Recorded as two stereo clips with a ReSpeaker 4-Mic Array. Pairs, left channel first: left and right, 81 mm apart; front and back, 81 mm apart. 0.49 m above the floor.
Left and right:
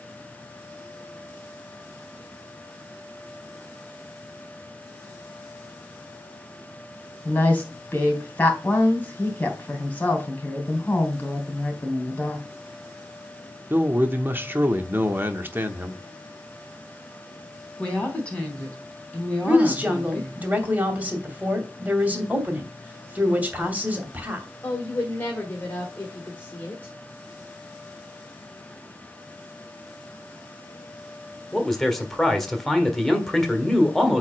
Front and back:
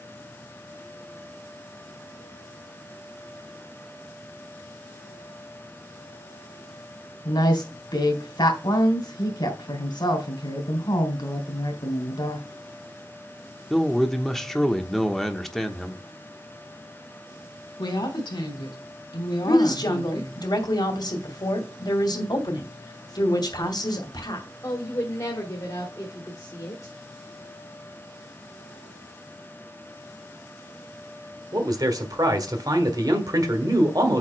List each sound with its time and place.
7.2 s a woman speaking: 20° left, 3 m
13.7 s a man speaking: 80° right, 0.9 m
17.8 s a woman speaking: 15° left, 3.5 m
19.4 s a woman speaking: 20° right, 2.5 m
24.6 s a woman speaking: 30° left, 1.6 m
31.5 s a man speaking: 175° left, 1.6 m